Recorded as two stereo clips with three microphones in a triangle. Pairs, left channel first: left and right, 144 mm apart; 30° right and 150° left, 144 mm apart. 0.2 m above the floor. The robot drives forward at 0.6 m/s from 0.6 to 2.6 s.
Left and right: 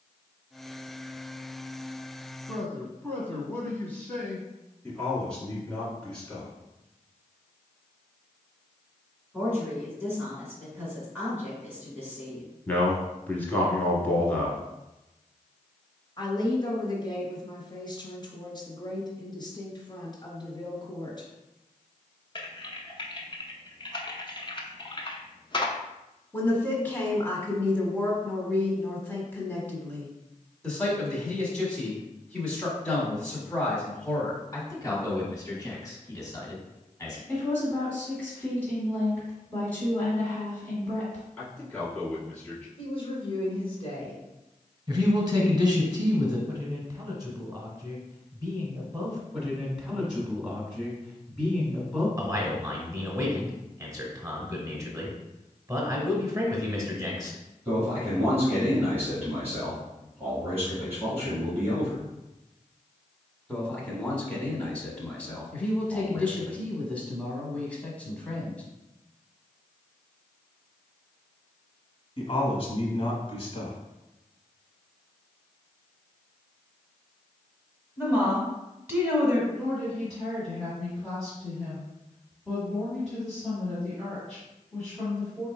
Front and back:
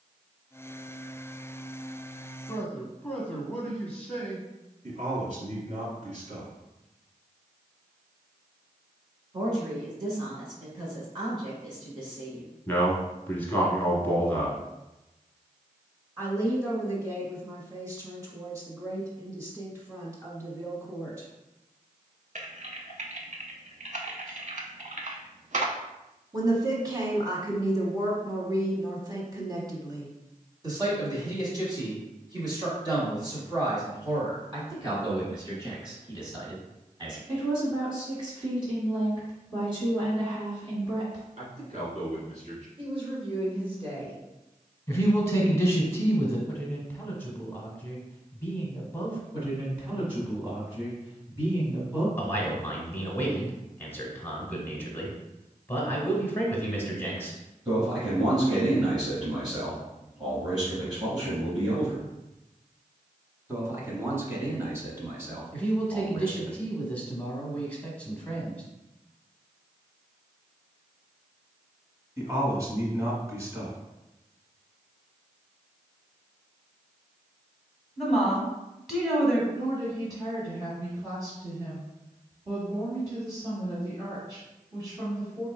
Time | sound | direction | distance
2.5 | a man speaking | 30° left | 1.1 m
4.8 | a man speaking | 170° left | 1.7 m
9.3 | a woman speaking | 165° right | 1.7 m
12.7 | a man speaking | 30° left | 1.0 m
16.2 | a woman speaking | 105° left | 1.3 m
22.4 | typing on a keyboard | 135° left | 0.5 m
26.3 | a woman speaking | 150° left | 1.0 m
30.6 | a man speaking | 165° left | 1.4 m
34.5 | a man speaking | 135° left | 1.4 m
37.3 | a woman speaking | 160° left | 1.9 m
41.4 | a man speaking | 170° left | 2.0 m
42.8 | a woman speaking | 120° left | 1.5 m
44.9 | a man speaking | 80° right | 1.1 m
46.5 | a man speaking | 90° right | 1.1 m
49.3 | a man speaking | 165° right | 1.6 m
52.2 | a man speaking | 80° right | 1.0 m
57.6 | a man speaking | 160° right | 1.9 m
63.5 | a man speaking | 155° left | 1.0 m
65.5 | a man speaking | 30° left | 1.0 m
72.2 | a man speaking | 95° left | 1.3 m
78.0 | a woman speaking | 120° right | 1.3 m
79.5 | a woman speaking | 170° left | 1.7 m